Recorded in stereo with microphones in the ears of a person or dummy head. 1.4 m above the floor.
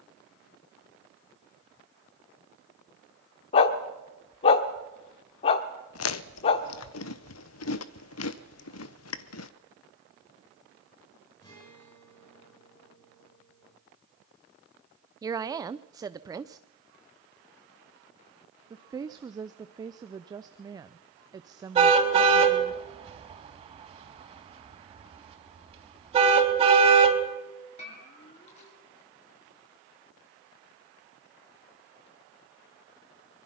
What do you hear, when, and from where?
3.5 s a dog barking: 30° left (ahead or behind), 1.1 m
6.0 s chewing: 80° left, 0.8 m
11.4 s a guitar: 25° left (ahead or behind), 7.5 m
15.2 s a woman speaking: 15° right (ahead or behind), 0.7 m
18.7 s a woman speaking: 20° right (ahead or behind), 0.5 m
21.8 s a car horn: 35° right (ahead or behind), 3.5 m
27.8 s a bell: 35° left (ahead or behind), 6.5 m